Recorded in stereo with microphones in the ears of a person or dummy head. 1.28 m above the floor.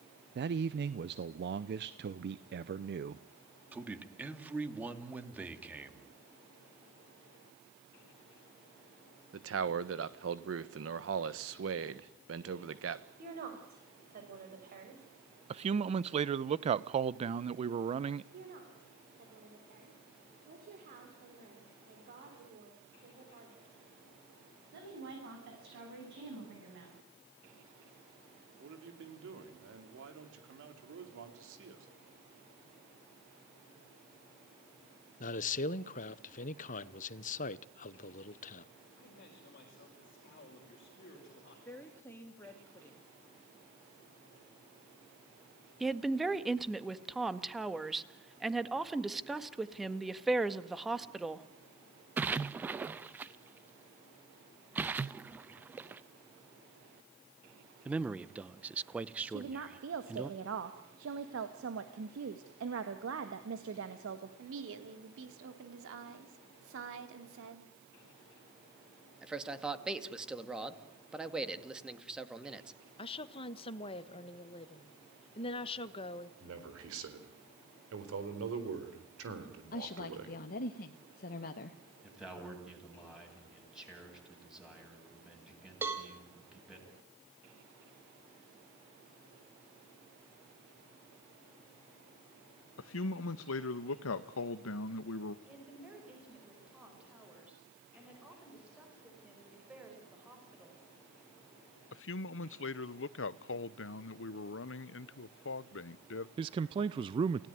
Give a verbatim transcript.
That evening was the longest Toby ever knew. So did everyone when they came. The tower that upheld Ruth and Norhalis swayed, bent over the gap. You're not, said one of the parents. A few moments later, the lookout called down that we were running. You're not, said one of the parents. Go to your house and learn, and God will take our gift. Let me wipe off that strawberry jam over your mouth. What have you been doing, and why don't you come out to Roosevelt to see us? Not a sailing craft of any kind was in sight of the little town. Very plain bread pudding. He had been very intimate with Tom Towers and had often discussed with him the affairs of the hospital. The memory of dogs is quite extraordinary. She did not feel sickly at all. She only felt somewhat confused and rather glad that Mister Dennis Ogle. Immediately, the beast opened his eyes, sighed, and said, At first I thought Bates was still abroad, but I waited, listening for several minutes. I shall find some way of earning a living, and then I shall go. Never, he said, and without another word, turned and I should like away. It beyond anything, said her mother. If thou wert yet alive and yet cherished a desire of revenge against me, it would be better. A few moments later, the lookout called down that we were... He had been very intimate with Tom Towers, and had often discussed with him the affairs of the hospital. A few moments later, the lookout called down that we were running into a fog bank dead. His complaint was rheumatism.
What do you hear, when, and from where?
0.3 s a man speaking: 55° right (ahead or behind), 0.7 m
3.7 s a man speaking: 10° right (ahead or behind), 2.5 m
9.3 s a man speaking: 65° right (ahead or behind), 1.4 m
13.2 s a woman speaking: 50° right (ahead or behind), 5.5 m
15.5 s a man speaking: 35° right (ahead or behind), 0.7 m
18.3 s a woman speaking: 50° right (ahead or behind), 4.5 m
24.7 s a woman speaking: 60° right (ahead or behind), 9 m
28.6 s a man speaking: 75° right (ahead or behind), 4 m
35.2 s a man speaking: 40° left (ahead or behind), 0.9 m
39.0 s a man speaking: 40° left (ahead or behind), 5 m
41.6 s a woman speaking: 10° left (ahead or behind), 3 m
45.8 s a woman speaking: centre (ahead or behind), 1.5 m
52.2 s a splash: 10° right (ahead or behind), 0.6 m
57.9 s a man speaking: 10° right (ahead or behind), 0.9 m
59.3 s a woman speaking: 75° right (ahead or behind), 1.8 m
64.4 s a woman speaking: 75° right (ahead or behind), 3 m
69.2 s a man speaking: 5° right (ahead or behind), 2 m
73.0 s a woman speaking: 30° left (ahead or behind), 1.5 m
76.4 s a man speaking: 85° right, 4 m
79.7 s a woman speaking: 50° left (ahead or behind), 1.3 m
82.0 s a man speaking: 5° right (ahead or behind), 9 m
85.8 s a cowbell: 15° right (ahead or behind), 2.5 m
92.8 s a man speaking: 75° left (ahead or behind), 0.9 m
95.5 s a woman speaking: 10° right (ahead or behind), 5 m
101.9 s a man speaking: 60° left (ahead or behind), 0.7 m
106.4 s a man speaking: 30° right (ahead or behind), 0.5 m